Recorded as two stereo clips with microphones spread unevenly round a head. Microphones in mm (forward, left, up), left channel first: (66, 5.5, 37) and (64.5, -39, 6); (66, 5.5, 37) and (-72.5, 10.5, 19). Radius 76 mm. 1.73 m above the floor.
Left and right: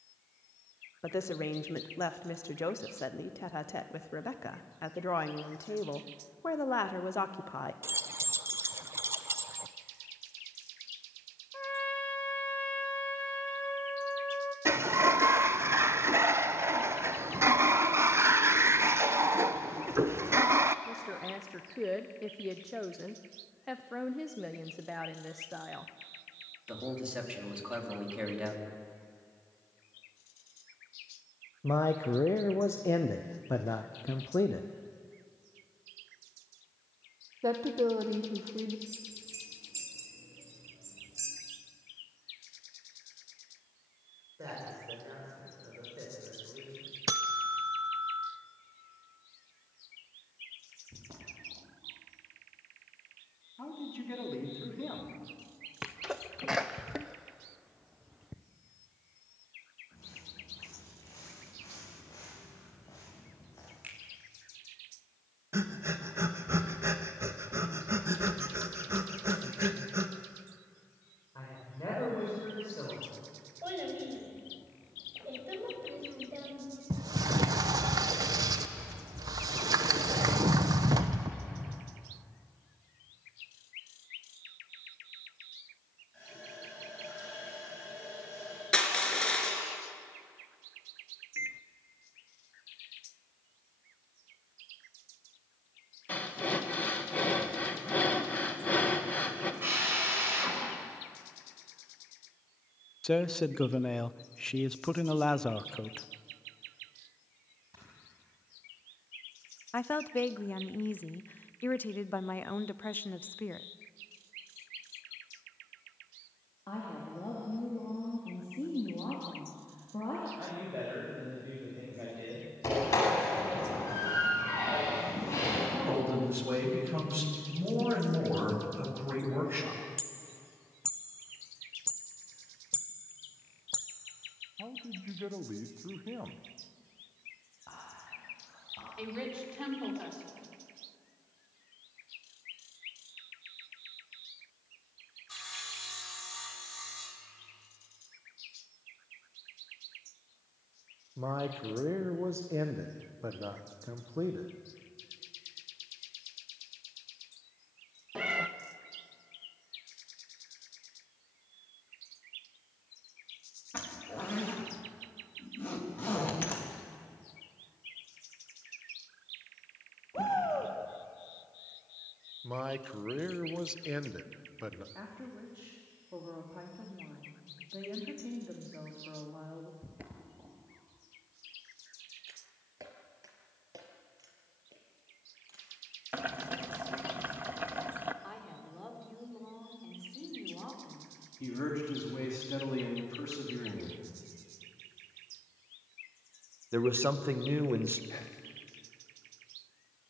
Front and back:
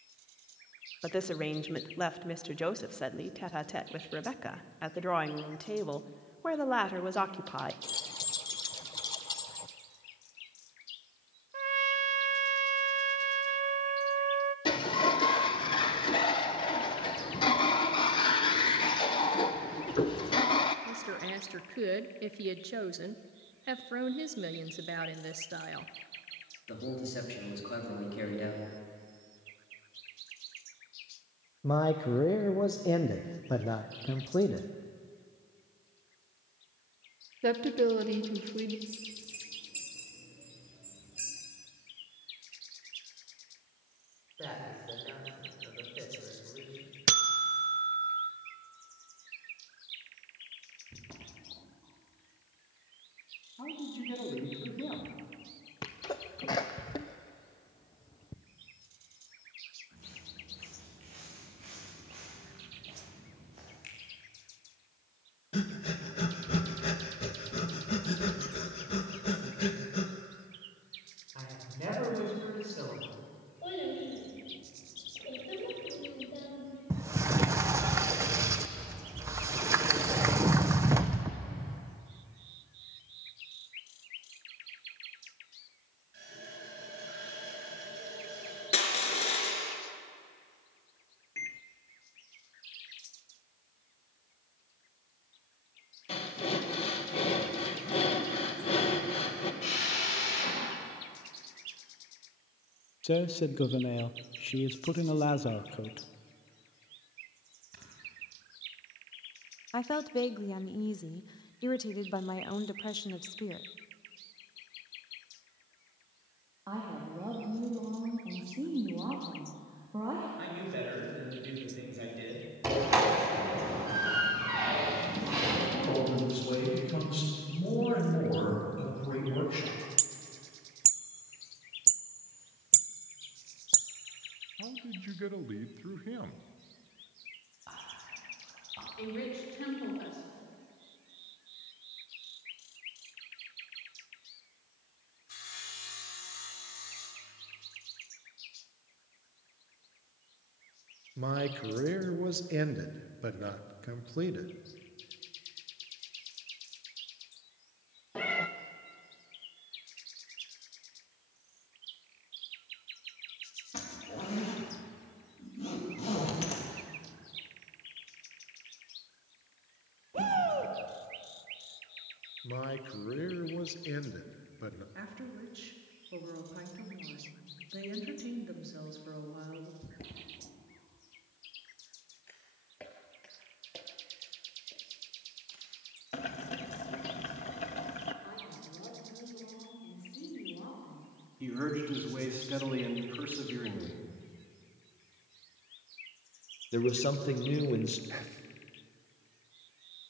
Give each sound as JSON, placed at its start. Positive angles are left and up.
{"t": 1.0, "sound": "a woman speaking", "azimuth_deg": 85, "distance_m": 1.0}
{"t": 7.8, "sound": "keys jangling", "azimuth_deg": -30, "distance_m": 0.7}
{"t": 11.5, "sound": "a trumpet", "azimuth_deg": 140, "distance_m": 0.5}
{"t": 14.7, "sound": "a sliding door", "azimuth_deg": -35, "distance_m": 0.7}
{"t": 20.9, "sound": "a woman speaking", "azimuth_deg": 165, "distance_m": 0.7}
{"t": 26.7, "sound": "a man speaking", "azimuth_deg": -20, "distance_m": 4.5}
{"t": 31.6, "sound": "a man speaking", "azimuth_deg": 65, "distance_m": 0.8}
{"t": 37.4, "sound": "a woman speaking", "azimuth_deg": -145, "distance_m": 1.3}
{"t": 38.9, "sound": "a bell", "azimuth_deg": -100, "distance_m": 3.5}
{"t": 44.4, "sound": "a man speaking", "azimuth_deg": -100, "distance_m": 6.0}
{"t": 47.1, "sound": "a buzzer", "azimuth_deg": -165, "distance_m": 0.7}
{"t": 50.9, "sound": "footsteps", "azimuth_deg": -95, "distance_m": 4.0}
{"t": 53.6, "sound": "a man speaking", "azimuth_deg": 60, "distance_m": 4.0}
{"t": 55.8, "sound": "a sneeze", "azimuth_deg": 35, "distance_m": 0.6}
{"t": 59.9, "sound": "footsteps", "azimuth_deg": 140, "distance_m": 9.0}
{"t": 63.8, "sound": "a finger snap", "azimuth_deg": -30, "distance_m": 5.0}
{"t": 65.5, "sound": "breathing", "azimuth_deg": -45, "distance_m": 1.4}
{"t": 71.3, "sound": "a man speaking", "azimuth_deg": 130, "distance_m": 6.5}
{"t": 73.6, "sound": "a child speaking", "azimuth_deg": -50, "distance_m": 7.5}
{"t": 76.9, "sound": "a sliding door", "azimuth_deg": -110, "distance_m": 0.7}
{"t": 86.1, "sound": "a running tap", "azimuth_deg": 165, "distance_m": 8.5}
{"t": 88.7, "sound": "crushing", "azimuth_deg": 40, "distance_m": 4.0}
{"t": 91.4, "sound": "a microwave", "azimuth_deg": -35, "distance_m": 0.6}
{"t": 96.1, "sound": "breathing", "azimuth_deg": 45, "distance_m": 1.9}
{"t": 99.6, "sound": "a drill", "azimuth_deg": -45, "distance_m": 7.0}
{"t": 103.0, "sound": "a man speaking", "azimuth_deg": 35, "distance_m": 0.7}
{"t": 107.7, "sound": "snoring", "azimuth_deg": -150, "distance_m": 5.0}
{"t": 109.7, "sound": "a woman speaking", "azimuth_deg": 60, "distance_m": 0.6}
{"t": 116.7, "sound": "a woman speaking", "azimuth_deg": 110, "distance_m": 3.0}
{"t": 120.4, "sound": "a man speaking", "azimuth_deg": -165, "distance_m": 7.5}
{"t": 122.6, "sound": "a door slam", "azimuth_deg": 110, "distance_m": 9.5}
{"t": 125.5, "sound": "a man speaking", "azimuth_deg": -55, "distance_m": 9.5}
{"t": 130.0, "sound": "hammering", "azimuth_deg": 135, "distance_m": 0.7}
{"t": 134.6, "sound": "a man speaking", "azimuth_deg": 180, "distance_m": 0.9}
{"t": 137.7, "sound": "whispering", "azimuth_deg": 120, "distance_m": 8.5}
{"t": 139.0, "sound": "a woman speaking", "azimuth_deg": -20, "distance_m": 6.0}
{"t": 145.3, "sound": "sawing", "azimuth_deg": 15, "distance_m": 3.5}
{"t": 151.2, "sound": "a man speaking", "azimuth_deg": -155, "distance_m": 1.2}
{"t": 158.2, "sound": "a cat meowing", "azimuth_deg": 50, "distance_m": 0.9}
{"t": 163.7, "sound": "a zipper", "azimuth_deg": 45, "distance_m": 3.5}
{"t": 170.1, "sound": "a shout", "azimuth_deg": 140, "distance_m": 2.0}
{"t": 172.4, "sound": "a man speaking", "azimuth_deg": -5, "distance_m": 1.3}
{"t": 174.9, "sound": "a woman speaking", "azimuth_deg": 180, "distance_m": 3.0}
{"t": 179.8, "sound": "footsteps", "azimuth_deg": -5, "distance_m": 2.5}
{"t": 186.1, "sound": "boiling", "azimuth_deg": -50, "distance_m": 1.1}
{"t": 188.2, "sound": "a woman speaking", "azimuth_deg": 10, "distance_m": 5.0}
{"t": 191.4, "sound": "a man speaking", "azimuth_deg": 100, "distance_m": 3.5}
{"t": 196.7, "sound": "a man speaking", "azimuth_deg": -45, "distance_m": 1.5}
{"t": 198.1, "sound": "whispering", "azimuth_deg": 110, "distance_m": 1.3}